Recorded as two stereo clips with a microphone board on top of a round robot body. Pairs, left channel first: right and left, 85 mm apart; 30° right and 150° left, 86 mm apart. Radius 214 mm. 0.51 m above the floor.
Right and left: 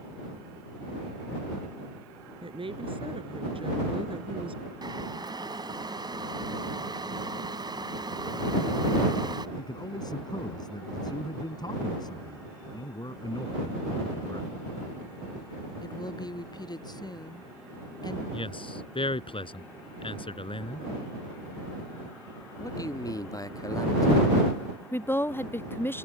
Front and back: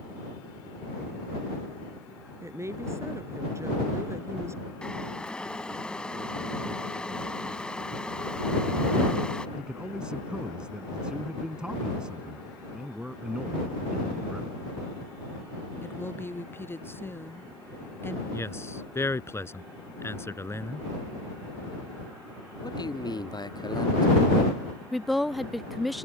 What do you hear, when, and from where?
2.4 s a woman speaking: 95° left
4.8 s boiling: 50° left
9.6 s a man speaking: 130° right
15.8 s a woman speaking: 85° right
18.3 s a man speaking: 90° right
22.6 s a man speaking: 50° right
24.9 s a woman speaking: 120° right